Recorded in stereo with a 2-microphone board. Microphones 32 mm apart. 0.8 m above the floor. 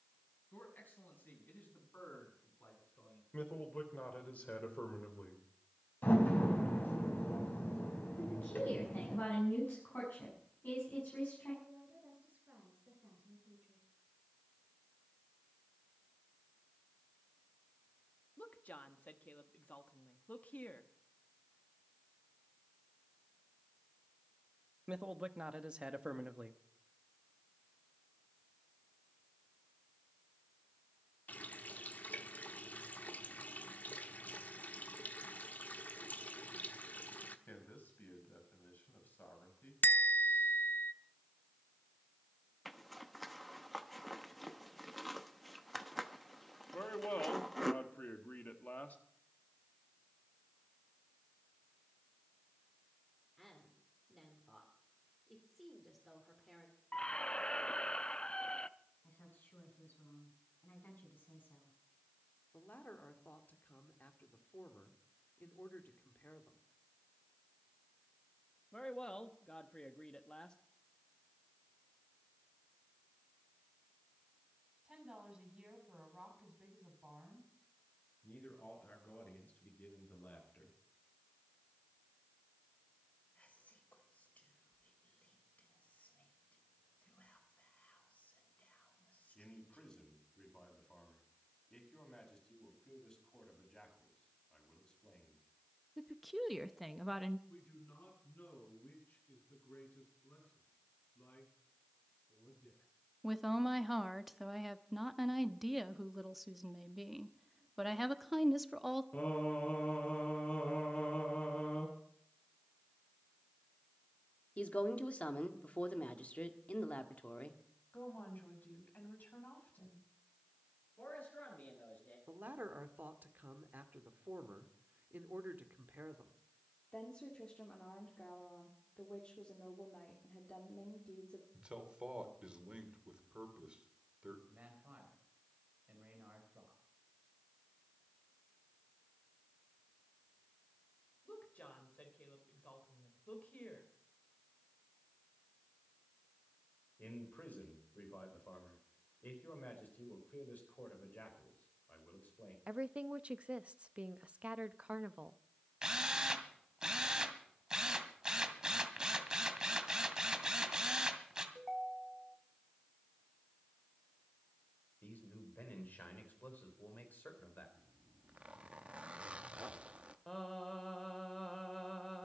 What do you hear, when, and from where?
0.5 s a man speaking: 75° left (ahead or behind), 5 m; by 3.2 s 80° left, 6.5 m
3.3 s a man speaking: 50° left (ahead or behind), 3.5 m
6.0 s a door slam: 85° left, 4.5 m
8.2 s a woman speaking: 75° left (ahead or behind), 6.5 m
11.6 s a woman speaking: 60° right (ahead or behind), 10 m
18.4 s a woman speaking: 55° left (ahead or behind), 1.3 m
24.9 s a man speaking: 35° right (ahead or behind), 1.2 m
31.3 s a running tap: 60° left (ahead or behind), 1.1 m
37.5 s a man speaking: 75° left (ahead or behind), 5 m
39.8 s a bell: 85° left, 0.5 m
42.6 s a zipper: centre (ahead or behind), 1.0 m
46.7 s a man speaking: 60° left (ahead or behind), 1.7 m
53.4 s a woman speaking: 5° left (ahead or behind), 3 m
56.9 s a squeak: 30° left (ahead or behind), 0.6 m
59.0 s a woman speaking: 85° left, 6 m
62.5 s a man speaking: 65° left (ahead or behind), 2 m
68.7 s a man speaking: 30° left (ahead or behind), 0.9 m
74.8 s a woman speaking: 20° right (ahead or behind), 7 m
78.2 s a man speaking: 65° left (ahead or behind), 8.5 m
83.3 s whispering: 55° left (ahead or behind), 4 m
89.3 s a man speaking: 20° left (ahead or behind), 5 m
96.0 s a woman speaking: centre (ahead or behind), 0.7 m
97.5 s a man speaking: 70° left (ahead or behind), 9 m
103.2 s a woman speaking: 5° right (ahead or behind), 1.0 m
109.1 s singing: 45° left (ahead or behind), 7 m
114.6 s a woman speaking: 50° left (ahead or behind), 1.6 m
117.9 s a woman speaking: 70° left (ahead or behind), 6 m
121.0 s a man speaking: 70° left (ahead or behind), 9.5 m
122.3 s a man speaking: 75° right (ahead or behind), 1.8 m
126.9 s a woman speaking: 35° left (ahead or behind), 2.5 m
131.5 s a man speaking: 35° right (ahead or behind), 3 m
134.5 s a man speaking: 50° right (ahead or behind), 4.5 m
141.2 s a woman speaking: 60° left (ahead or behind), 3.5 m
147.0 s a man speaking: 65° left (ahead or behind), 4 m
152.7 s a woman speaking: 40° right (ahead or behind), 0.7 m
155.8 s a drill: 20° right (ahead or behind), 2 m
161.6 s a ringtone: 10° right (ahead or behind), 2 m
165.0 s a man speaking: 70° left (ahead or behind), 4 m
167.8 s a zipper: 40° right (ahead or behind), 0.9 m
170.3 s singing: 10° left (ahead or behind), 2.5 m